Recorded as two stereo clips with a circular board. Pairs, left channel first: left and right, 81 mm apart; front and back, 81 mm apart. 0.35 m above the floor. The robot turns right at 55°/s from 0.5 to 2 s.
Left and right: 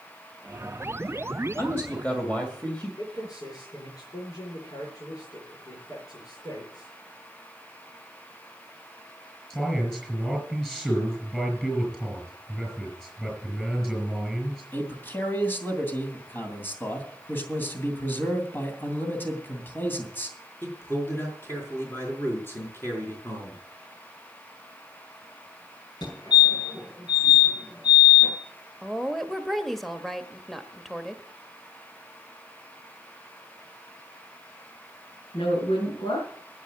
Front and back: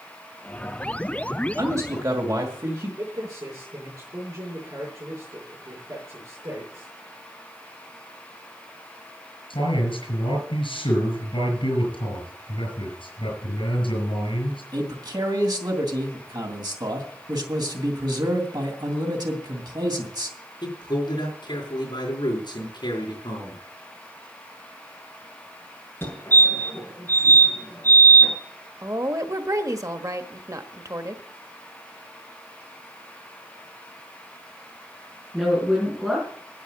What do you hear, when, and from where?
1.6 s a man speaking: 135° left, 2 m; by 2.9 s 160° left, 2 m
3.0 s a man speaking: 135° left, 6.5 m
9.5 s a man speaking: 5° left, 5.5 m
14.7 s a man speaking: 155° left, 2.5 m
20.6 s a man speaking: 30° left, 5 m
26.0 s a fire alarm: 65° left, 7.5 m
28.8 s a woman speaking: 175° left, 1.0 m
35.3 s a woman speaking: 95° left, 4.5 m